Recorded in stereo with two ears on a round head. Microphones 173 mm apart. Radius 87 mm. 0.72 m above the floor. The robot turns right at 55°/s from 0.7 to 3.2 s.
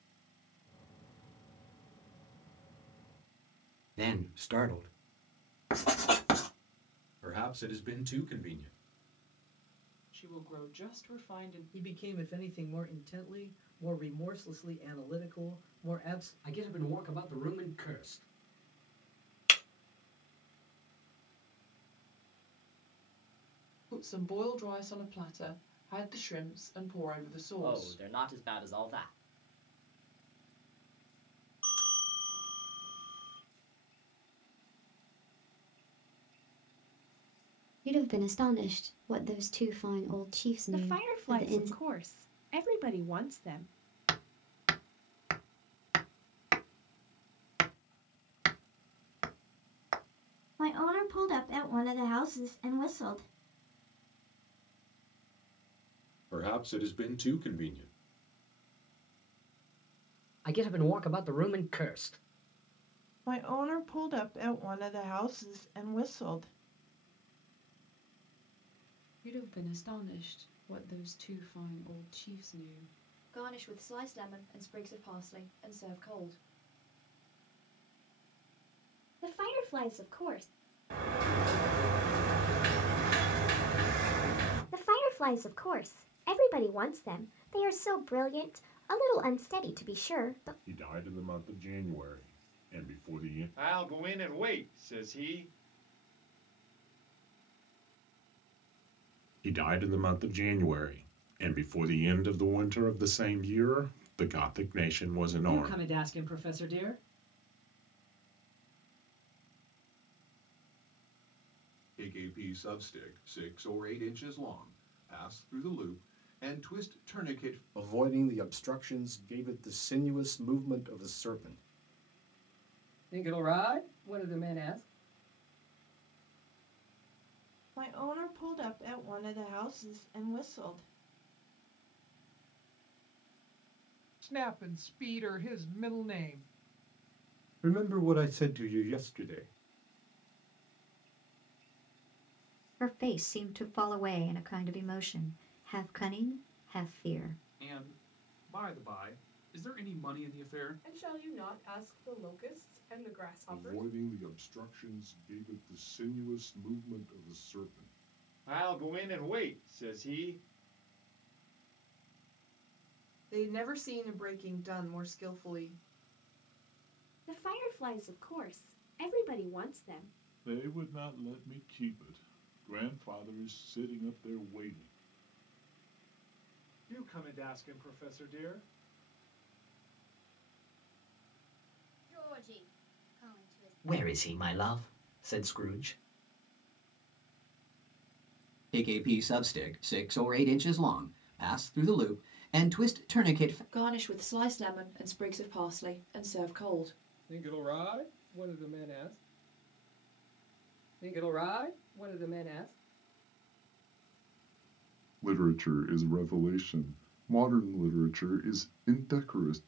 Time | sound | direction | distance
4.0 | a man speaking | 55° right (ahead or behind) | 0.7 m
5.7 | writing | 35° left (ahead or behind) | 1.1 m
7.2 | a man speaking | 40° right (ahead or behind) | 1.4 m
10.1 | a woman speaking | 30° left (ahead or behind) | 1.2 m
11.7 | a man speaking | 15° left (ahead or behind) | 1.5 m
16.4 | a man speaking | 35° left (ahead or behind) | 1.3 m
19.5 | breaking glass | 35° left (ahead or behind) | 0.8 m
23.9 | a woman speaking | 20° left (ahead or behind) | 1.6 m
27.6 | a man speaking | 50° right (ahead or behind) | 1.0 m
31.6 | a bell | 5° left (ahead or behind) | 1.9 m
37.9 | a woman speaking | 40° right (ahead or behind) | 0.7 m
40.7 | a woman speaking | 45° right (ahead or behind) | 0.5 m
44.1 | hammering | 40° right (ahead or behind) | 0.6 m
50.6 | a woman speaking | 25° right (ahead or behind) | 1.2 m
56.3 | a man speaking | 25° left (ahead or behind) | 0.8 m
60.5 | a man speaking | 5° left (ahead or behind) | 0.5 m
63.3 | a woman speaking | centre (ahead or behind) | 0.6 m
69.2 | a woman speaking | 55° left (ahead or behind) | 0.9 m
73.3 | a woman speaking | 5° left (ahead or behind) | 1.6 m
79.2 | a woman speaking | 25° right (ahead or behind) | 1.6 m
80.9 | a sliding door | 55° right (ahead or behind) | 1.1 m
84.7 | a woman speaking | 10° left (ahead or behind) | 0.6 m
90.7 | a man speaking | 35° right (ahead or behind) | 0.8 m
93.6 | a man speaking | 40° right (ahead or behind) | 1.0 m
99.4 | a man speaking | 55° right (ahead or behind) | 0.7 m
105.5 | a man speaking | 25° right (ahead or behind) | 1.2 m
112.0 | a man speaking | 10° left (ahead or behind) | 1.5 m
117.8 | a man speaking | 15° right (ahead or behind) | 0.9 m
123.1 | a woman speaking | 5° left (ahead or behind) | 1.7 m
127.8 | a woman speaking | 25° right (ahead or behind) | 1.1 m
134.2 | a woman speaking | 10° right (ahead or behind) | 0.6 m
137.6 | a man speaking | 10° right (ahead or behind) | 0.7 m
142.8 | a woman speaking | 10° left (ahead or behind) | 0.5 m
147.6 | a man speaking | 20° left (ahead or behind) | 0.9 m
150.8 | a woman speaking | 10° left (ahead or behind) | 2 m
153.5 | a man speaking | 35° right (ahead or behind) | 0.8 m
158.5 | a man speaking | 30° right (ahead or behind) | 1.5 m
163.3 | a woman speaking | 10° right (ahead or behind) | 1.5 m
167.3 | a woman speaking | 40° left (ahead or behind) | 0.8 m
170.4 | a man speaking | 20° right (ahead or behind) | 0.7 m
176.9 | a man speaking | 20° left (ahead or behind) | 1.8 m
182.1 | a woman speaking | 15° right (ahead or behind) | 1.9 m
183.8 | a man speaking | 35° left (ahead or behind) | 1.3 m
188.7 | a man speaking | 25° right (ahead or behind) | 0.7 m
193.7 | a woman speaking | 35° right (ahead or behind) | 1.5 m
197.3 | a woman speaking | 35° right (ahead or behind) | 0.7 m
201.0 | a woman speaking | 5° left (ahead or behind) | 1.0 m
205.2 | a man speaking | 20° right (ahead or behind) | 0.5 m